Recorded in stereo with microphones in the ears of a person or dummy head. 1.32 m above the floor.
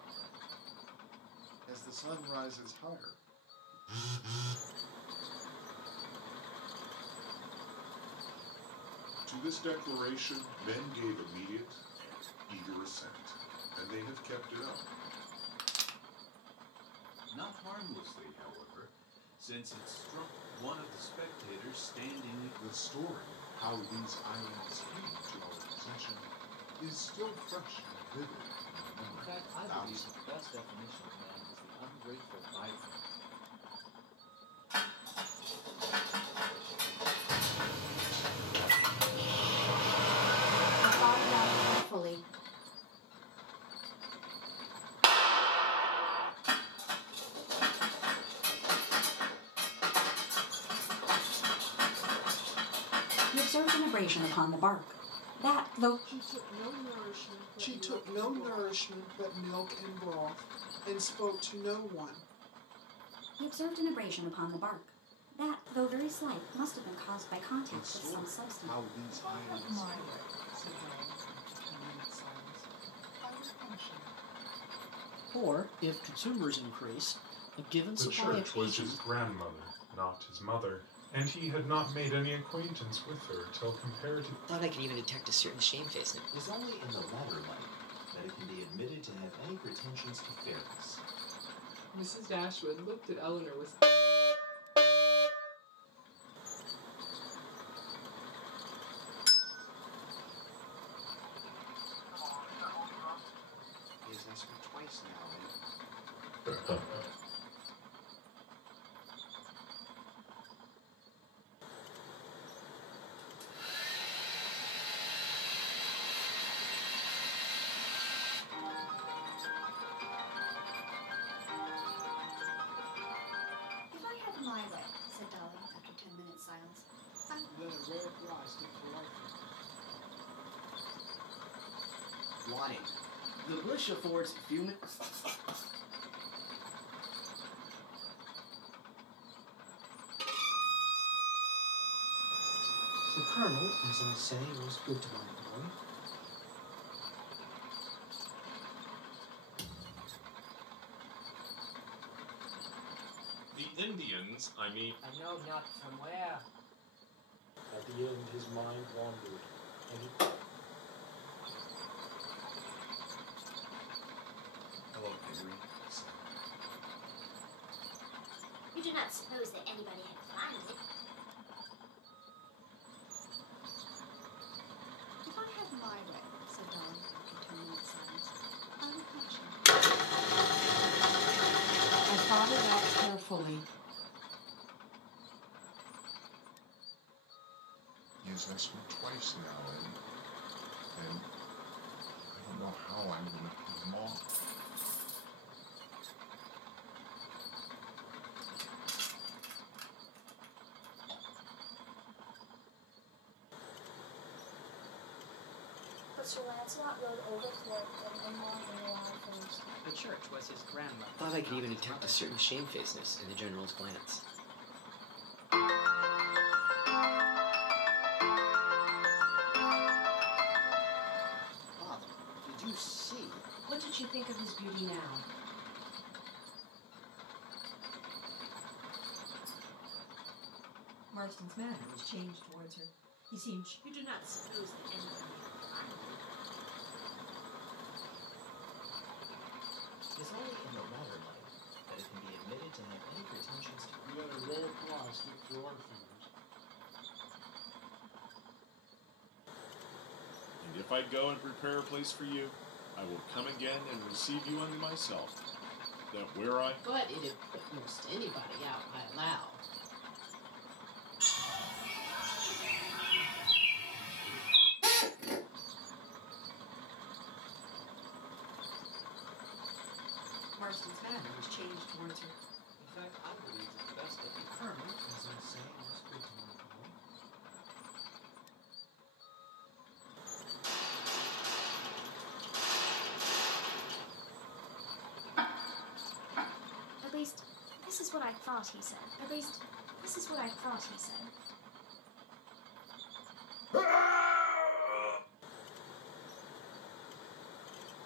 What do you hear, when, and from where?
1.7 s a man speaking: 55° right (ahead or behind), 0.6 m
3.9 s a phone buzzing: 40° right (ahead or behind), 0.6 m
9.3 s a man speaking: 55° right (ahead or behind), 0.9 m
15.6 s a pop: 75° right (ahead or behind), 0.6 m
17.3 s a man speaking: 10° right (ahead or behind), 1.2 m
22.6 s a man speaking: 75° left (ahead or behind), 1.3 m
29.1 s a man speaking: 15° right (ahead or behind), 0.8 m
34.7 s dishes clattering: 10° right (ahead or behind), 1.8 m
37.3 s a microwave: 35° right (ahead or behind), 1.3 m
40.8 s a woman speaking: 40° left (ahead or behind), 1.0 m
45.0 s a clap: 30° right (ahead or behind), 0.5 m
46.4 s dishes clattering: 10° right (ahead or behind), 1.3 m
53.3 s a woman speaking: 30° left (ahead or behind), 0.9 m
56.0 s a woman speaking: 20° right (ahead or behind), 1.1 m
57.6 s a woman speaking: 25° left (ahead or behind), 0.9 m
63.4 s a woman speaking: 55° right (ahead or behind), 0.6 m
67.7 s a man speaking: 25° left (ahead or behind), 0.8 m
69.1 s a woman speaking: 55° right (ahead or behind), 1.4 m
75.3 s a man speaking: 85° left, 0.6 m
78.0 s a man speaking: 10° right (ahead or behind), 1.5 m
84.5 s a man speaking: 45° right (ahead or behind), 0.6 m
86.3 s a man speaking: 35° right (ahead or behind), 1.2 m
91.9 s a woman speaking: 70° right (ahead or behind), 0.9 m
93.8 s a fire alarm: 20° right (ahead or behind), 0.9 m
99.3 s a bell: 10° right (ahead or behind), 1.8 m
102.1 s a man speaking: 35° left (ahead or behind), 1.1 m
104.0 s a man speaking: 55° right (ahead or behind), 1.3 m
106.5 s laughter: 15° left (ahead or behind), 1.1 m
113.2 s a hair dryer: 10° right (ahead or behind), 1.9 m
118.5 s a piano: 10° left (ahead or behind), 1.3 m
123.9 s a woman speaking: 50° right (ahead or behind), 1.4 m
127.5 s a man speaking: 55° right (ahead or behind), 1.0 m
132.4 s a man speaking: 75° left (ahead or behind), 0.8 m
134.8 s writing: 30° right (ahead or behind), 1.5 m
140.2 s a violin: 30° right (ahead or behind), 0.5 m
143.1 s a man speaking: 25° right (ahead or behind), 1.5 m
149.6 s a thud: 45° right (ahead or behind), 0.8 m
153.5 s a man speaking: 80° right, 0.9 m
155.0 s a man speaking: 15° right (ahead or behind), 1.4 m
157.7 s a man speaking: 70° right (ahead or behind), 1.2 m
160.2 s a thud: 35° left (ahead or behind), 1.0 m
164.9 s a man speaking: 45° left (ahead or behind), 1.0 m
168.8 s a woman speaking: 70° left (ahead or behind), 1.2 m
175.3 s a woman speaking: 80° right, 0.6 m
179.7 s a drill: 50° left (ahead or behind), 0.8 m
182.1 s a woman speaking: 35° left (ahead or behind), 0.7 m
188.2 s a man speaking: 70° right (ahead or behind), 0.7 m
194.3 s a dropped coin: 15° right (ahead or behind), 1.2 m
198.4 s crushing: 65° right (ahead or behind), 0.8 m
201.1 s tapping: 10° right (ahead or behind), 1.8 m
206.2 s a woman speaking: 70° right (ahead or behind), 1.3 m
209.8 s a man speaking: 70° left (ahead or behind), 0.6 m
211.2 s a man speaking: 15° right (ahead or behind), 0.6 m
215.5 s a piano: 75° left (ahead or behind), 0.5 m
221.8 s a man speaking: 5° right (ahead or behind), 0.6 m
223.7 s a woman speaking: 10° right (ahead or behind), 1.7 m
229.4 s a rattle: 5° right (ahead or behind), 1.8 m
231.1 s a woman speaking: 85° right, 1.1 m
233.8 s a woman speaking: 40° right (ahead or behind), 0.9 m
240.2 s a man speaking: 35° right (ahead or behind), 1.3 m
244.0 s a man speaking: 25° left (ahead or behind), 0.9 m
250.6 s a man speaking: 50° left (ahead or behind), 0.5 m
256.8 s a woman speaking: 25° right (ahead or behind), 1.5 m
261.2 s a bird: 5° right (ahead or behind), 1.9 m
264.8 s a drill: 20° right (ahead or behind), 1.7 m
270.6 s a woman speaking: 65° left (ahead or behind), 1.2 m
272.8 s a man speaking: 65° left (ahead or behind), 1.1 m
274.4 s a man speaking: 10° right (ahead or behind), 1.7 m
280.6 s a gunshot: 70° right (ahead or behind), 1.3 m
285.4 s ticking: 55° right (ahead or behind), 0.8 m
287.0 s a woman speaking: 80° left, 0.7 m
289.2 s a woman speaking: 70° right (ahead or behind), 1.0 m
293.7 s a scream: 80° left, 1.2 m